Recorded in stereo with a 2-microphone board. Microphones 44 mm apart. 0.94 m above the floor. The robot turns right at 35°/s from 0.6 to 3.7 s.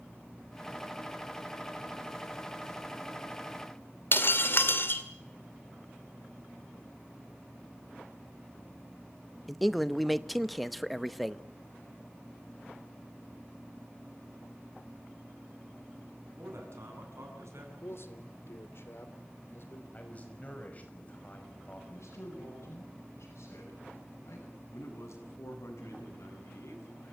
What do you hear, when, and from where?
4.1 s breaking glass: 55° left (ahead or behind), 2 m
9.5 s a man speaking: centre (ahead or behind), 0.8 m
16.4 s a man speaking: 85° right, 8.5 m
17.8 s a man speaking: 60° left (ahead or behind), 3 m
19.9 s a man speaking: 35° left (ahead or behind), 5.5 m
21.9 s a man speaking: 85° left, 8 m
24.7 s a man speaking: 85° left, 6.5 m